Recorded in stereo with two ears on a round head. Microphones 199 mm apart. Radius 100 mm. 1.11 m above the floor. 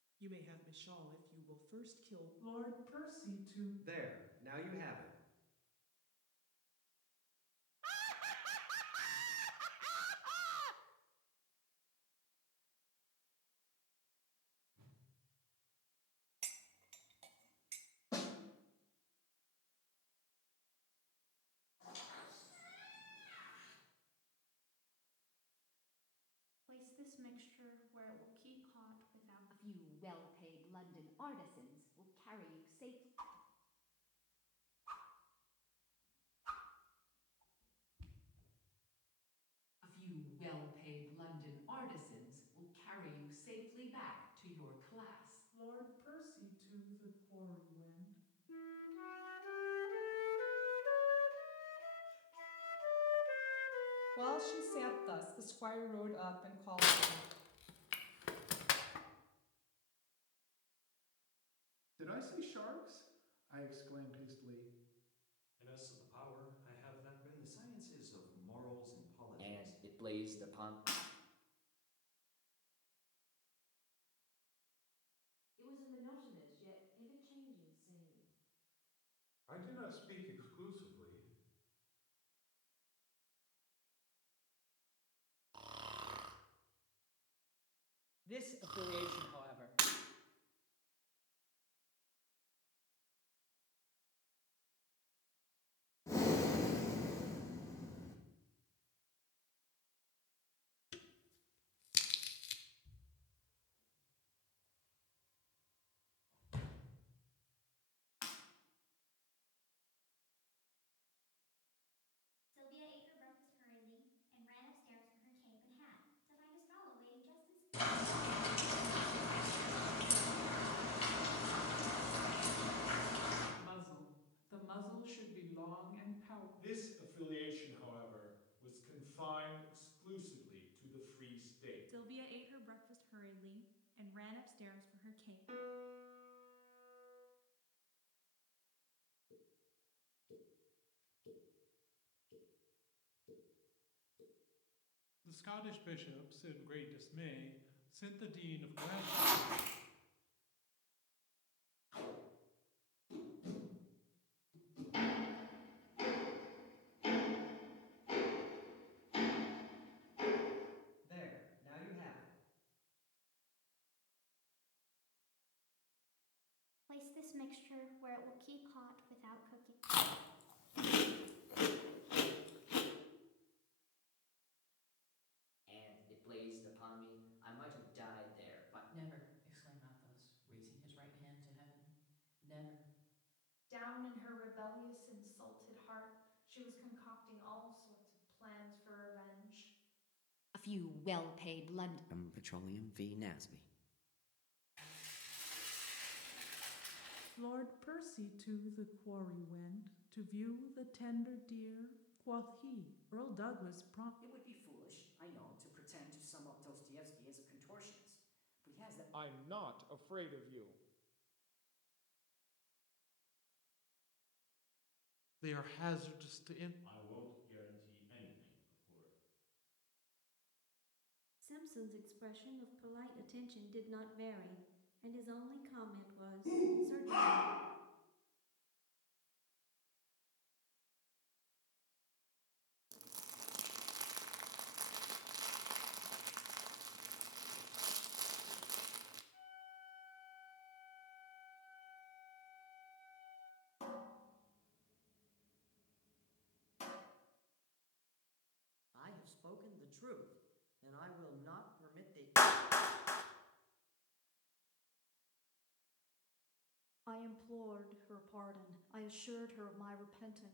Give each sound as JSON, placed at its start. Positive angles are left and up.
{"t": 0.2, "sound": "a woman speaking", "side_deg": -45, "distance_m": 1.4}
{"t": 2.4, "sound": "a woman speaking", "side_deg": 85, "distance_m": 7.0}
{"t": 3.8, "sound": "a man speaking", "side_deg": -40, "distance_m": 2.0}
{"t": 7.8, "sound": "laughter", "side_deg": -70, "distance_m": 0.6}
{"t": 14.8, "sound": "a whoosh", "side_deg": -85, "distance_m": 1.6}
{"t": 16.4, "sound": "cutlery clinking", "side_deg": -25, "distance_m": 0.6}
{"t": 18.1, "sound": "a snare drum", "side_deg": 15, "distance_m": 2.0}
{"t": 21.8, "sound": "a squeak", "side_deg": 55, "distance_m": 6.0}
{"t": 26.7, "sound": "a woman speaking", "side_deg": -60, "distance_m": 2.0}
{"t": 29.5, "sound": "a woman speaking", "side_deg": 5, "distance_m": 1.1}
{"t": 33.2, "sound": "a whoosh", "side_deg": -80, "distance_m": 3.0}
{"t": 39.8, "sound": "a woman speaking", "side_deg": 65, "distance_m": 7.0}
{"t": 45.5, "sound": "a woman speaking", "side_deg": 45, "distance_m": 5.5}
{"t": 48.5, "sound": "a flute", "side_deg": 75, "distance_m": 1.3}
{"t": 54.2, "sound": "a woman speaking", "side_deg": 20, "distance_m": 1.8}
{"t": 56.8, "sound": "crushing", "side_deg": 55, "distance_m": 1.1}
{"t": 62.0, "sound": "a man speaking", "side_deg": -65, "distance_m": 2.5}
{"t": 65.6, "sound": "a man speaking", "side_deg": 80, "distance_m": 4.5}
{"t": 67.2, "sound": "a man speaking", "side_deg": 85, "distance_m": 4.5}
{"t": 69.4, "sound": "a man speaking", "side_deg": -20, "distance_m": 1.6}
{"t": 70.9, "sound": "breaking glass", "side_deg": 80, "distance_m": 8.0}
{"t": 75.6, "sound": "a woman speaking", "side_deg": 80, "distance_m": 2.5}
{"t": 79.5, "sound": "a man speaking", "side_deg": 15, "distance_m": 4.0}
{"t": 85.5, "sound": "snoring", "side_deg": -20, "distance_m": 0.7}
{"t": 88.3, "sound": "a man speaking", "side_deg": 5, "distance_m": 1.4}
{"t": 89.8, "sound": "breaking glass", "side_deg": -75, "distance_m": 2.5}
{"t": 96.1, "sound": "breathing", "side_deg": 15, "distance_m": 1.8}
{"t": 100.9, "sound": "a crack", "side_deg": 50, "distance_m": 1.1}
{"t": 102.8, "sound": "a thud", "side_deg": 60, "distance_m": 6.0}
{"t": 108.2, "sound": "breaking glass", "side_deg": 75, "distance_m": 3.0}
{"t": 112.5, "sound": "a woman speaking", "side_deg": 45, "distance_m": 7.0}
{"t": 117.7, "sound": "frying", "side_deg": 25, "distance_m": 5.0}
{"t": 123.6, "sound": "a woman speaking", "side_deg": 80, "distance_m": 3.5}
{"t": 126.6, "sound": "a man speaking", "side_deg": 90, "distance_m": 5.0}
{"t": 131.9, "sound": "a woman speaking", "side_deg": -55, "distance_m": 1.3}
{"t": 135.5, "sound": "a piano", "side_deg": -30, "distance_m": 1.3}
{"t": 139.3, "sound": "a pop", "side_deg": 85, "distance_m": 3.0}
{"t": 145.2, "sound": "a man speaking", "side_deg": 55, "distance_m": 1.5}
{"t": 148.8, "sound": "a zipper", "side_deg": -10, "distance_m": 1.6}
{"t": 151.9, "sound": "tape being pulled", "side_deg": 60, "distance_m": 5.5}
{"t": 154.9, "sound": "ticking", "side_deg": 25, "distance_m": 2.5}
{"t": 161.0, "sound": "a man speaking", "side_deg": 25, "distance_m": 5.5}
{"t": 166.9, "sound": "a woman speaking", "side_deg": -80, "distance_m": 1.6}
{"t": 169.8, "sound": "chewing", "side_deg": 85, "distance_m": 1.2}
{"t": 175.7, "sound": "a man speaking", "side_deg": 80, "distance_m": 4.5}
{"t": 178.9, "sound": "a woman speaking", "side_deg": 0, "distance_m": 4.5}
{"t": 183.7, "sound": "a woman speaking", "side_deg": 65, "distance_m": 5.5}
{"t": 190.5, "sound": "a woman speaking", "side_deg": 30, "distance_m": 0.7}
{"t": 192.1, "sound": "a man speaking", "side_deg": 40, "distance_m": 0.6}
{"t": 194.8, "sound": "dishes clattering", "side_deg": 5, "distance_m": 5.5}
{"t": 197.4, "sound": "a woman speaking", "side_deg": 45, "distance_m": 0.7}
{"t": 204.2, "sound": "a man speaking", "side_deg": 15, "distance_m": 3.0}
{"t": 209.1, "sound": "a woman speaking", "side_deg": -20, "distance_m": 0.6}
{"t": 215.4, "sound": "a man speaking", "side_deg": 65, "distance_m": 0.9}
{"t": 216.8, "sound": "a man speaking", "side_deg": 80, "distance_m": 6.0}
{"t": 221.4, "sound": "a woman speaking", "side_deg": -50, "distance_m": 1.6}
{"t": 226.4, "sound": "a shout", "side_deg": 60, "distance_m": 2.5}
{"t": 232.9, "sound": "crumpling", "side_deg": -15, "distance_m": 0.6}
{"t": 239.3, "sound": "a flute", "side_deg": 30, "distance_m": 3.0}
{"t": 243.8, "sound": "a cupboard door", "side_deg": 30, "distance_m": 3.5}
{"t": 248.9, "sound": "a man speaking", "side_deg": -55, "distance_m": 1.3}
{"t": 252.4, "sound": "a clap", "side_deg": 10, "distance_m": 1.0}
{"t": 257.1, "sound": "a woman speaking", "side_deg": -5, "distance_m": 1.4}